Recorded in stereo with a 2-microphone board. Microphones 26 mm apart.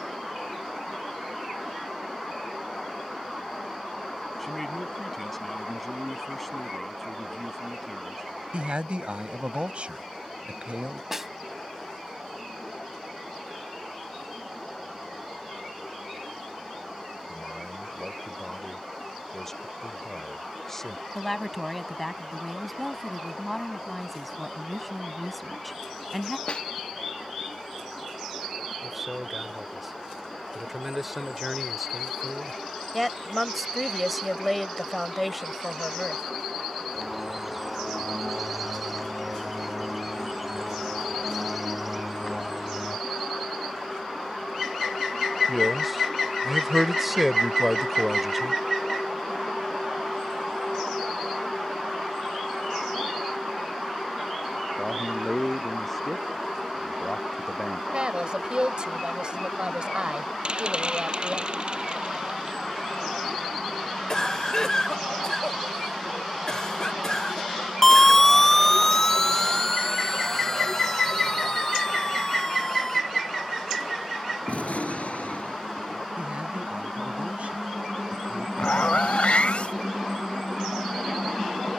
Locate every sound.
4.4 s a man speaking: 10° left (ahead or behind)
8.5 s a man speaking: 55° right (ahead or behind)
11.1 s a snare drum: 15° right (ahead or behind)
17.3 s a man speaking: 15° left (ahead or behind)
21.1 s a woman speaking: 5° left (ahead or behind)
26.5 s a snare drum: 45° left (ahead or behind)
28.8 s a man speaking: 10° right (ahead or behind)
32.9 s a woman speaking: centre (ahead or behind)
36.9 s a bird: 5° right (ahead or behind)
45.5 s a man speaking: 5° right (ahead or behind)
54.8 s a man speaking: 10° left (ahead or behind)
57.9 s a woman speaking: 45° right (ahead or behind)
60.5 s a rattle: 45° right (ahead or behind)
64.1 s a cough: 30° left (ahead or behind)
67.8 s a siren: 10° left (ahead or behind); by 73.0 s 25° left (ahead or behind)
74.5 s a gunshot: 75° left (ahead or behind)
76.2 s a man speaking: 65° right (ahead or behind)
78.6 s a zipper: 60° left (ahead or behind)